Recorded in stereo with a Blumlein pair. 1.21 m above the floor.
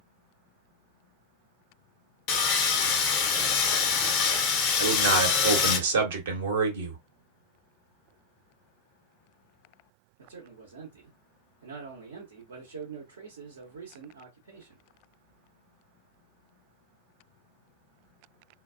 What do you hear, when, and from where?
2.3 s sawing: 35° left, 0.7 m
4.8 s a man speaking: 60° right, 1.0 m
10.2 s a man speaking: 70° right, 0.9 m